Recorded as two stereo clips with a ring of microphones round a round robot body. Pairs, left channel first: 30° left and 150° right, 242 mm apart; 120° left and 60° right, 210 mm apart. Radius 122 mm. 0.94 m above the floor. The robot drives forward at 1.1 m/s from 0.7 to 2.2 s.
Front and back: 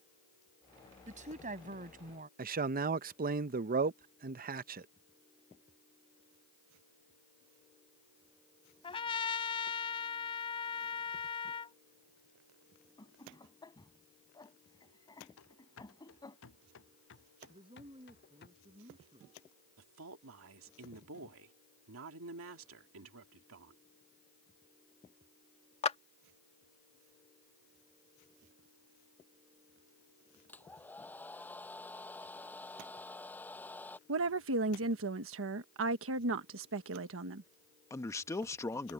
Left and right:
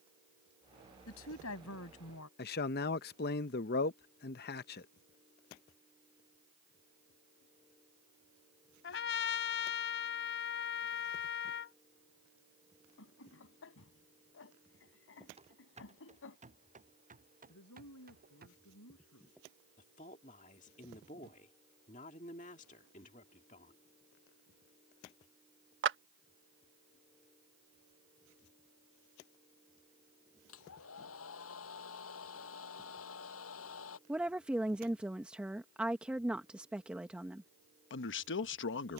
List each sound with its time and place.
1.1 s a woman speaking: 150° left; by 2.3 s 155° left
2.4 s a man speaking: 160° left
8.8 s a trumpet: 100° left
13.0 s laughter: 105° left
15.4 s running footsteps: straight ahead; by 18.5 s 20° right
17.5 s a man speaking: 140° left
19.8 s a woman speaking: straight behind
25.8 s a clap: 35° right
30.5 s a hair dryer: 115° left
34.1 s a woman speaking: 145° right
37.9 s a man speaking: 110° left